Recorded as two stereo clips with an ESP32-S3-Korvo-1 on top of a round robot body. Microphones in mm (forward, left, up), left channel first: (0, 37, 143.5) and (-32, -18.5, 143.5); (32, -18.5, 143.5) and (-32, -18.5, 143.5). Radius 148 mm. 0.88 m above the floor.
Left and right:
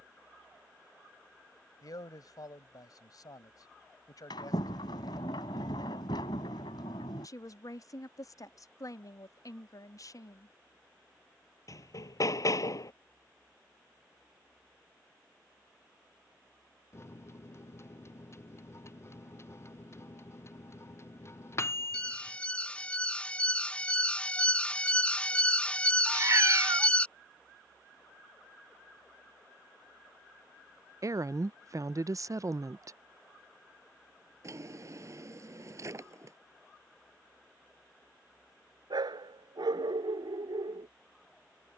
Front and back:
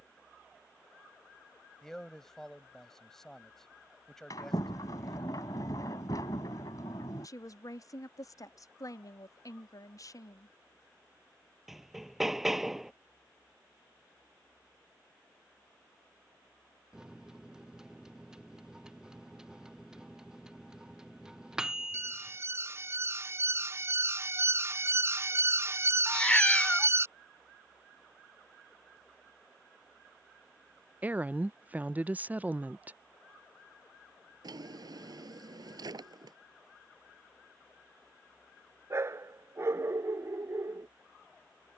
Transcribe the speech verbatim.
The ode is followed by some sonnets, which are destined. She was racing up the steps, flaming with anger and shame. Aaron founded a settlement.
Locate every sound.
1.8 s a man speaking: 85° left
4.3 s a sliding door: 45° left
7.2 s a woman speaking: 30° left
11.7 s hammering: 95° left
16.9 s a microwave: 100° left
21.9 s an alarm: 130° left
26.1 s a cat meowing: 75° right
31.0 s a woman speaking: 120° right
34.4 s a drawer: 160° right
38.9 s a dog barking: 130° right